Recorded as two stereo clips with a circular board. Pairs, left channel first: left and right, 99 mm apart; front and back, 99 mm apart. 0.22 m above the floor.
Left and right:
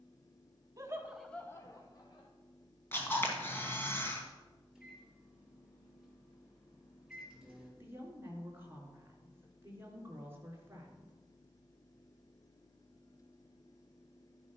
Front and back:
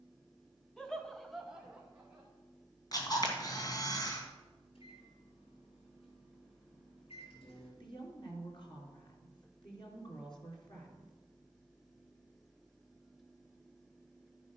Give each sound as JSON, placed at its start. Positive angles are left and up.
{"t": 0.8, "sound": "laughter", "azimuth_deg": -75, "distance_m": 1.2}
{"t": 2.9, "sound": "a camera shutter", "azimuth_deg": 30, "distance_m": 2.5}
{"t": 4.8, "sound": "a microwave", "azimuth_deg": -5, "distance_m": 4.0}
{"t": 7.8, "sound": "a woman speaking", "azimuth_deg": -25, "distance_m": 3.0}